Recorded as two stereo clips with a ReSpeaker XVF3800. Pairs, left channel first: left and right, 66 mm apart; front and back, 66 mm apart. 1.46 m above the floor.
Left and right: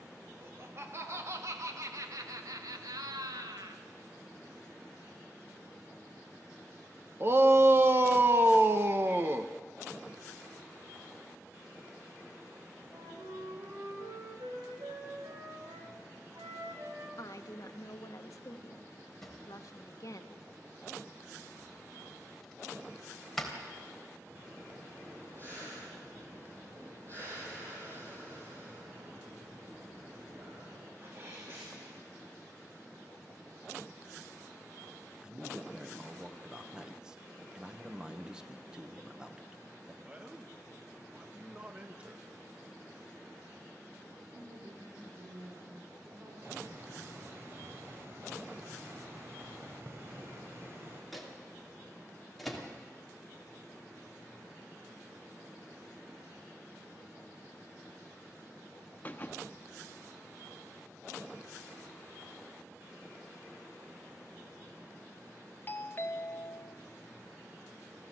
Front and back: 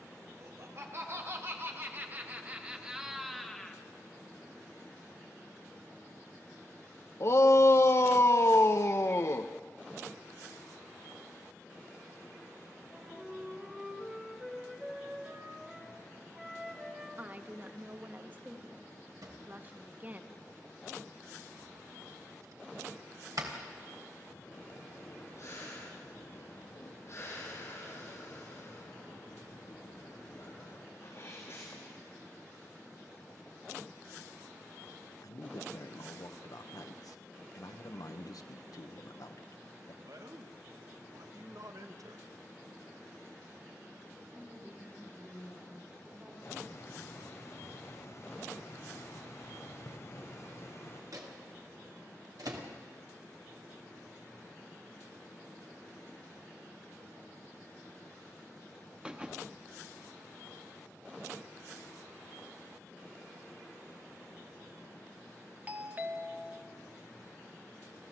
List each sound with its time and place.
0.4 s laughter: 140° right, 3 m; by 3.8 s 80° right, 1.9 m
7.2 s a shout: 40° right, 0.9 m
12.9 s a flute: 105° right, 3 m
17.2 s a woman speaking: 120° left, 1.3 m
19.2 s a drawer: 175° left, 3 m
24.2 s breathing: 45° right, 9 m
31.0 s a sneeze: 40° right, 2.5 m
35.2 s a man speaking: 15° right, 1.4 m
40.0 s a man speaking: 160° right, 1.2 m
44.3 s a woman speaking: 115° right, 4 m
46.4 s a hiss: 40° right, 3.5 m
51.1 s a microwave: straight behind, 2.5 m
59.0 s a thud: 125° left, 1.0 m
65.7 s a doorbell: 130° left, 1.1 m